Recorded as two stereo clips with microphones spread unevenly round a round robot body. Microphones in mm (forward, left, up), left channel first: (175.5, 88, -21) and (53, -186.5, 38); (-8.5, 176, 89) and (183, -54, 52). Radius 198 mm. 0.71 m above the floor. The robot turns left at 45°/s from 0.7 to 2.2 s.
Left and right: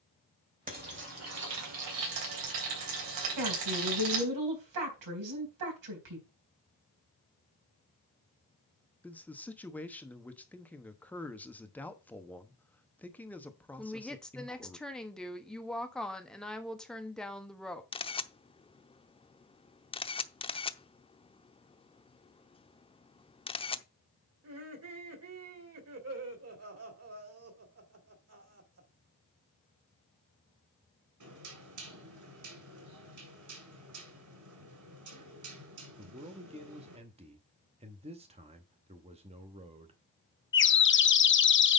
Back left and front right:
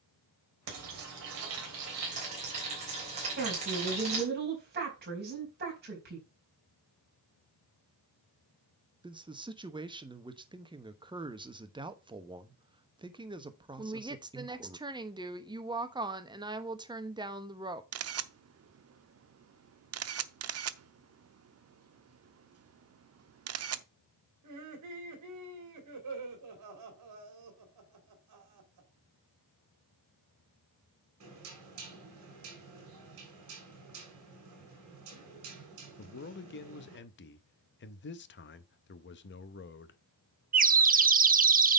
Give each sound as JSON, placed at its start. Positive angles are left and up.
{"t": 0.7, "sound": "frying", "azimuth_deg": -50, "distance_m": 3.5}
{"t": 3.4, "sound": "a woman speaking", "azimuth_deg": -110, "distance_m": 4.5}
{"t": 9.0, "sound": "a man speaking", "azimuth_deg": 0, "distance_m": 1.1}
{"t": 13.8, "sound": "a woman speaking", "azimuth_deg": 0, "distance_m": 1.1}
{"t": 17.9, "sound": "a camera shutter", "azimuth_deg": -10, "distance_m": 0.7}
{"t": 24.4, "sound": "laughter", "azimuth_deg": -75, "distance_m": 2.5}
{"t": 31.2, "sound": "knocking", "azimuth_deg": -95, "distance_m": 5.0}
{"t": 36.0, "sound": "a man speaking", "azimuth_deg": 170, "distance_m": 0.6}
{"t": 40.5, "sound": "a bird", "azimuth_deg": 15, "distance_m": 0.8}